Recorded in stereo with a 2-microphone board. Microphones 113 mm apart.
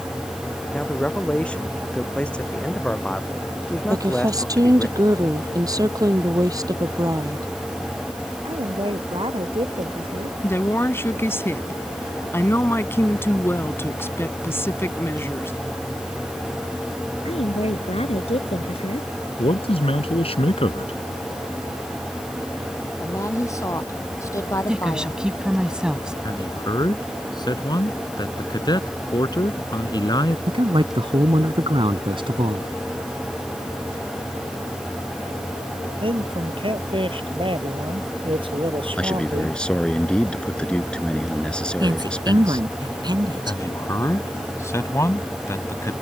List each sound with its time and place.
0.7 s a man speaking: 10° left (ahead or behind)
3.9 s a woman speaking: 35° right (ahead or behind)
8.4 s a woman speaking: 50° right (ahead or behind)
10.4 s a woman speaking: 20° left (ahead or behind)
17.2 s a woman speaking: 60° left (ahead or behind)
19.4 s a man speaking: 60° left (ahead or behind)
23.0 s a woman speaking: 25° left (ahead or behind)
24.7 s a woman speaking: 5° right (ahead or behind)
26.2 s a man speaking: 40° left (ahead or behind)
30.5 s a man speaking: 50° right (ahead or behind)
36.0 s a man speaking: 50° right (ahead or behind)
39.0 s a man speaking: 10° left (ahead or behind)
41.8 s a woman speaking: 40° right (ahead or behind)
43.5 s a man speaking: 25° left (ahead or behind)